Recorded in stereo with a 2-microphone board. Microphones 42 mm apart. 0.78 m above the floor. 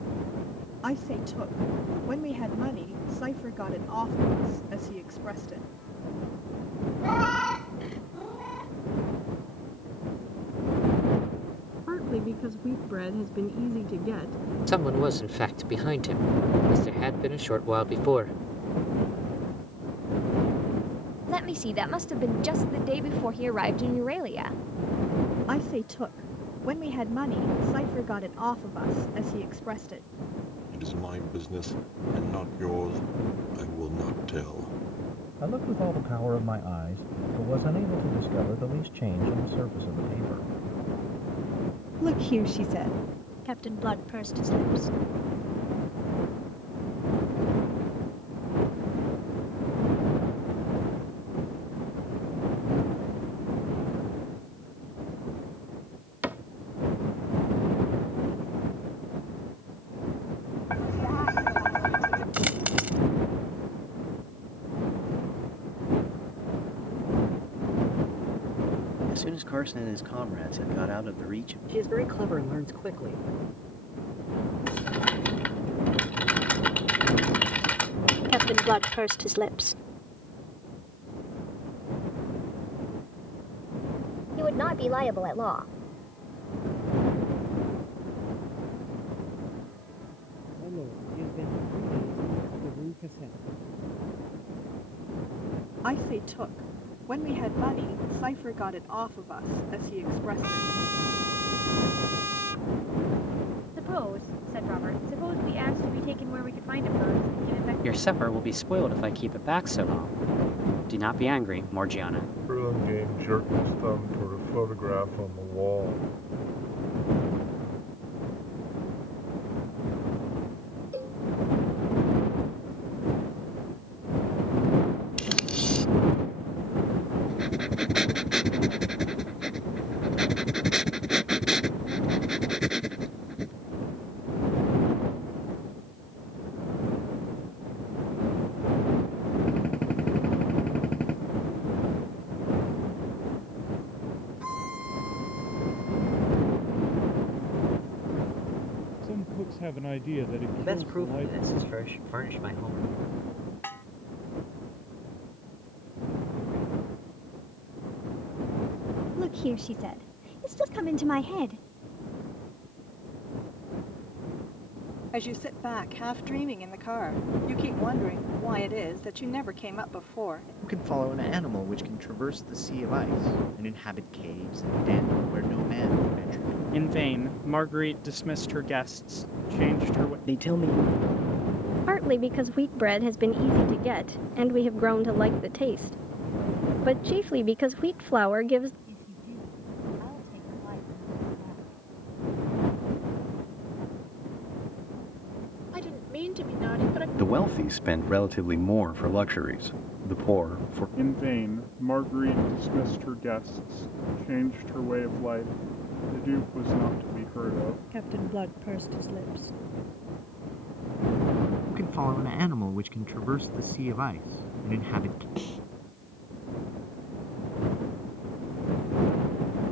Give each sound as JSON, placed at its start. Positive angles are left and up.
{"t": 0.8, "sound": "a woman speaking", "side_deg": 0}
{"t": 7.0, "sound": "a cat meowing", "side_deg": 15}
{"t": 11.9, "sound": "a woman speaking", "side_deg": -15}
{"t": 14.7, "sound": "a man speaking", "side_deg": -5}
{"t": 21.3, "sound": "a woman speaking", "side_deg": -25}
{"t": 25.5, "sound": "a woman speaking", "side_deg": -20}
{"t": 30.7, "sound": "a man speaking", "side_deg": 10}
{"t": 35.4, "sound": "a man speaking", "side_deg": -60}
{"t": 42.0, "sound": "a woman speaking", "side_deg": -15}
{"t": 43.5, "sound": "a woman speaking", "side_deg": 30}
{"t": 56.2, "sound": "a cupboard door", "side_deg": -50}
{"t": 60.7, "sound": "tapping", "side_deg": 85}
{"t": 62.3, "sound": "a dropped coin", "side_deg": -40}
{"t": 69.1, "sound": "a man speaking", "side_deg": -35}
{"t": 71.7, "sound": "a man speaking", "side_deg": -40}
{"t": 74.7, "sound": "typing on a keyboard", "side_deg": 40}
{"t": 78.3, "sound": "a woman speaking", "side_deg": -35}
{"t": 84.4, "sound": "a woman speaking", "side_deg": 20}
{"t": 90.6, "sound": "a man speaking", "side_deg": -60}
{"t": 95.8, "sound": "a woman speaking", "side_deg": -45}
{"t": 100.4, "sound": "a trumpet", "side_deg": -85}
{"t": 103.8, "sound": "a woman speaking", "side_deg": -55}
{"t": 107.8, "sound": "a man speaking", "side_deg": 10}
{"t": 112.5, "sound": "a man speaking", "side_deg": -70}
{"t": 120.9, "sound": "a cowbell", "side_deg": -85}
{"t": 125.2, "sound": "tape being pulled", "side_deg": 25}
{"t": 127.3, "sound": "breathing", "side_deg": -15}
{"t": 139.5, "sound": "a gunshot", "side_deg": 30}
{"t": 144.4, "sound": "a violin", "side_deg": -30}
{"t": 149.0, "sound": "a man speaking", "side_deg": 5}
{"t": 150.6, "sound": "a man speaking", "side_deg": -60}
{"t": 153.6, "sound": "a snare drum", "side_deg": 60}
{"t": 159.2, "sound": "a woman speaking", "side_deg": -20}
{"t": 165.1, "sound": "a woman speaking", "side_deg": 30}
{"t": 170.6, "sound": "a man speaking", "side_deg": -15}
{"t": 176.7, "sound": "a man speaking", "side_deg": 0}
{"t": 180.3, "sound": "a man speaking", "side_deg": 50}
{"t": 181.9, "sound": "a woman speaking", "side_deg": -35}
{"t": 188.9, "sound": "a woman speaking", "side_deg": -80}
{"t": 195.7, "sound": "a woman speaking", "side_deg": -35}
{"t": 197.2, "sound": "a man speaking", "side_deg": 45}
{"t": 201.0, "sound": "a man speaking", "side_deg": 55}
{"t": 207.9, "sound": "a woman speaking", "side_deg": -45}
{"t": 211.7, "sound": "a man speaking", "side_deg": -50}
{"t": 215.4, "sound": "a snare drum", "side_deg": 5}